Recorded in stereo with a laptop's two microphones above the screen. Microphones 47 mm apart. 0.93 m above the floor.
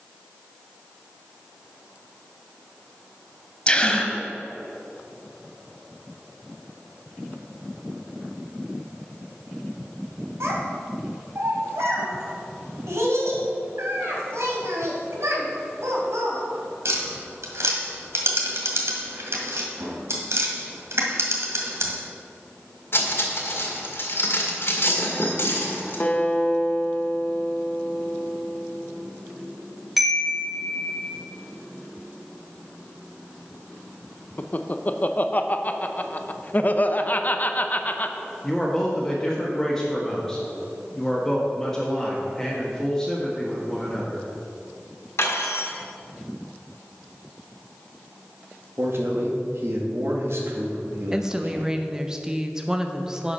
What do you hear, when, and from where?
3.7 s a gasp: 20° left (ahead or behind), 1.2 m
10.4 s a child speaking: 75° right (ahead or behind), 3 m
16.9 s tapping: 75° right (ahead or behind), 1.7 m
22.9 s cutlery clinking: 60° left (ahead or behind), 1.7 m
26.0 s a guitar: 40° left (ahead or behind), 1.1 m
30.0 s a chime: 5° right (ahead or behind), 1.5 m
34.4 s laughter: 35° left (ahead or behind), 0.5 m
38.4 s a man speaking: 10° left (ahead or behind), 1.4 m
45.2 s cutlery clinking: 75° left (ahead or behind), 1.5 m
48.8 s a man speaking: 65° right (ahead or behind), 1.7 m
51.1 s a woman speaking: 15° right (ahead or behind), 0.7 m